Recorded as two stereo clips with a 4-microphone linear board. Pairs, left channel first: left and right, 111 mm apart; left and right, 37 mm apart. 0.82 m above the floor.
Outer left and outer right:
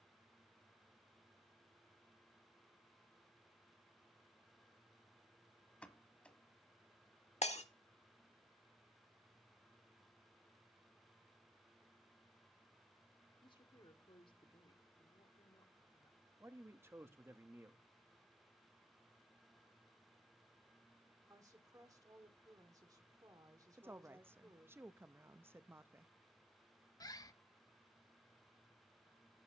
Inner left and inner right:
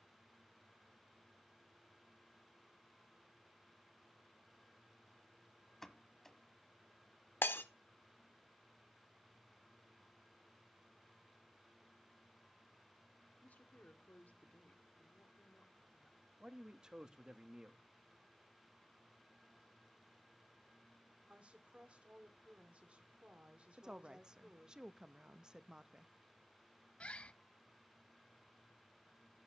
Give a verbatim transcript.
Why do you eat toast with every meal? I suppress all appearance of surprise. It's all right, sir. She will come round, said Macbeth.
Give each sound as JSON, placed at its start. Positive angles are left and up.
{"t": 5.8, "sound": "a pop", "side_deg": 10, "distance_m": 1.3}
{"t": 7.4, "sound": "breaking glass", "side_deg": 85, "distance_m": 1.2}
{"t": 13.4, "sound": "a woman speaking", "side_deg": 50, "distance_m": 1.9}
{"t": 16.4, "sound": "a man speaking", "side_deg": -20, "distance_m": 1.1}
{"t": 21.3, "sound": "a woman speaking", "side_deg": -35, "distance_m": 2.0}
{"t": 23.8, "sound": "a woman speaking", "side_deg": -20, "distance_m": 0.5}
{"t": 27.0, "sound": "a bird", "side_deg": 35, "distance_m": 0.7}